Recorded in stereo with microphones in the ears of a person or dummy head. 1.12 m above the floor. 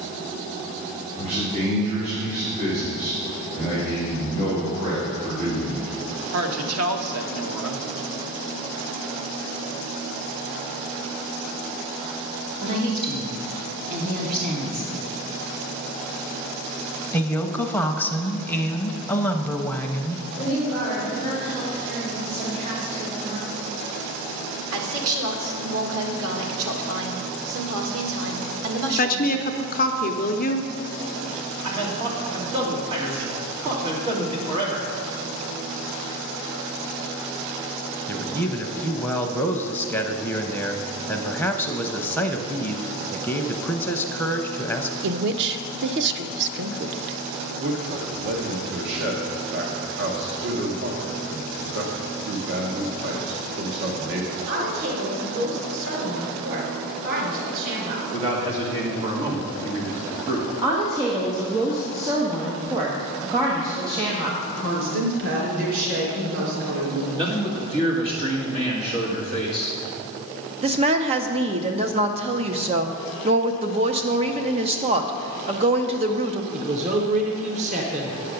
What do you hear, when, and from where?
1.2 s a man speaking: 30° right (ahead or behind), 3 m
6.3 s a woman speaking: 85° right, 1.0 m
12.6 s a woman speaking: 45° right (ahead or behind), 2.5 m
17.1 s a woman speaking: 10° left (ahead or behind), 0.7 m
20.4 s a woman speaking: 30° right (ahead or behind), 4 m
24.7 s a woman speaking: 70° right (ahead or behind), 1.8 m
29.0 s a woman speaking: 40° left (ahead or behind), 0.7 m
31.6 s a man speaking: 25° right (ahead or behind), 2.5 m
38.1 s a man speaking: 10° left (ahead or behind), 0.6 m
45.0 s a woman speaking: 60° right (ahead or behind), 0.6 m
47.6 s a man speaking: 60° right (ahead or behind), 1.4 m
54.5 s a woman speaking: 65° right (ahead or behind), 3.5 m
58.1 s a man speaking: 25° right (ahead or behind), 1.8 m
60.6 s a woman speaking: 20° right (ahead or behind), 1.3 m
64.6 s a woman speaking: 65° right (ahead or behind), 4 m
67.1 s a man speaking: 30° right (ahead or behind), 2 m
70.6 s a woman speaking: 30° right (ahead or behind), 0.7 m
76.5 s a man speaking: 40° right (ahead or behind), 0.8 m